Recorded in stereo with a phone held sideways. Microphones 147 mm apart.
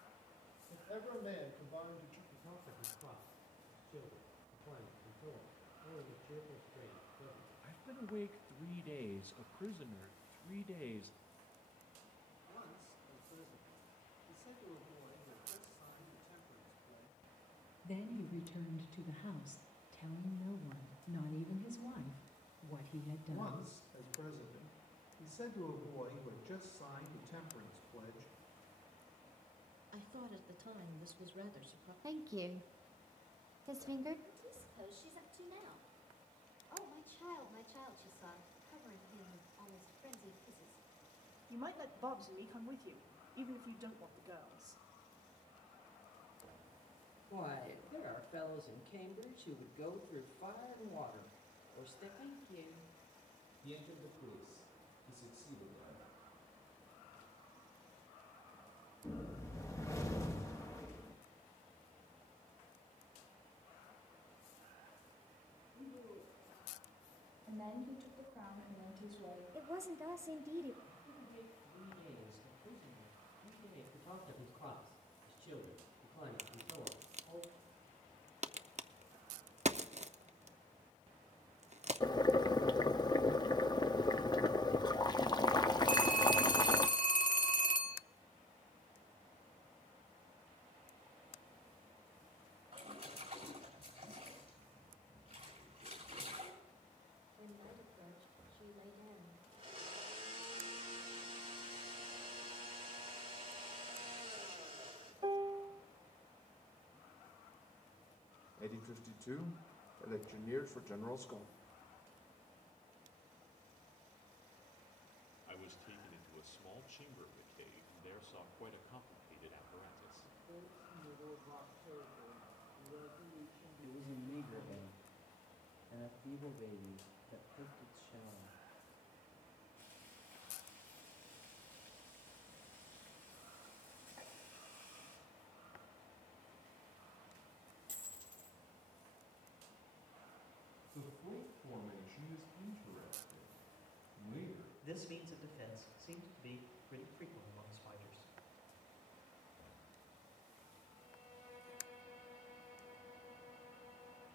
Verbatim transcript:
If ever a man combined to keep his health and his cross, children, appliance, and so on, all in a cheerful strain, I've been awake three days, a prisoner, three days. Once, in prison, he said to a boy who had just signed a temperance pledge. Then he returned to the house, telling no one, not even his wife, what he had done. Once, as president, he said to a boy who had just signed a temperance pledge, I thought at the time this was rather surprising. Thank you. His finger? What do you suppose she's up to now? Oh, my child, my child, she sobbed, covering him with almost frenzied kisses. You might let Bobs and me come with you, even if you don't want the girls. Why, there are fellows in Cambridge who would go through fire and water, or step in you. He entered the place. He succeeded there. And then he took the crown and went his way. It wasn't us, indeed. It would take three days, a prisoner, three days to talk of his cross, his children, his clients, and so on. Oh. eighteen fifty-two, electioneered for General Scott. I was taken into a small chamber of the cave and there saw quite a complicated apparatus. It was a meager bed, and a feeble baby that picked its shell. The fourth formation is interesting. Later, this means of defense seems to be pretty frequent among spiders.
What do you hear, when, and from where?
0.7 s a man speaking: 50° left (ahead or behind), 4.5 m; by 2.2 s 60° left (ahead or behind), 5 m
2.3 s a man speaking: 20° left (ahead or behind), 2.5 m
7.6 s a man speaking: 10° left (ahead or behind), 0.7 m
12.5 s a man speaking: 50° left (ahead or behind), 3.5 m
17.8 s a woman speaking: 65° left (ahead or behind), 3 m
23.3 s a man speaking: 60° left (ahead or behind), 4 m
29.9 s a woman speaking: 75° right (ahead or behind), 1.6 m
32.0 s a woman speaking: 25° right (ahead or behind), 0.6 m
34.2 s a woman speaking: 40° right (ahead or behind), 3.5 m
36.7 s a woman speaking: 15° left (ahead or behind), 3.5 m
41.5 s a woman speaking: 25° right (ahead or behind), 1.5 m
47.3 s a woman speaking: 65° left (ahead or behind), 2.5 m
52.2 s a woman speaking: 70° left (ahead or behind), 2.0 m
53.6 s a man speaking: 55° left (ahead or behind), 4 m
59.0 s a whoosh: 20° left (ahead or behind), 1.3 m
65.7 s a woman speaking: 10° left (ahead or behind), 8.5 m
67.5 s a woman speaking: centre (ahead or behind), 6 m
69.5 s a woman speaking: 20° right (ahead or behind), 1.1 m
70.8 s a man speaking: 45° left (ahead or behind), 7 m
73.9 s a man speaking: 40° left (ahead or behind), 6.5 m
76.4 s a crack: 50° right (ahead or behind), 0.5 m
82.0 s boiling: 30° left (ahead or behind), 0.5 m
85.9 s a phone ringing: 65° left (ahead or behind), 1.0 m
92.7 s a splash: 45° right (ahead or behind), 6.5 m
97.4 s a woman speaking: 40° right (ahead or behind), 5 m
99.5 s a blender: 40° right (ahead or behind), 4 m
105.2 s a piano: 40° right (ahead or behind), 0.9 m
108.6 s a man speaking: 20° left (ahead or behind), 1.3 m
115.5 s a man speaking: 55° left (ahead or behind), 1.4 m
120.2 s a woman speaking: 30° right (ahead or behind), 3 m
123.8 s a man speaking: 85° left, 4.5 m
129.8 s frying: 15° left (ahead or behind), 8.5 m
134.2 s chopping: 15° right (ahead or behind), 6.5 m
137.9 s a dropped coin: 60° left (ahead or behind), 3.5 m
140.9 s a man speaking: 65° left (ahead or behind), 8.5 m
144.8 s a man speaking: 85° left, 6.5 m
150.9 s a violin: 55° left (ahead or behind), 6.5 m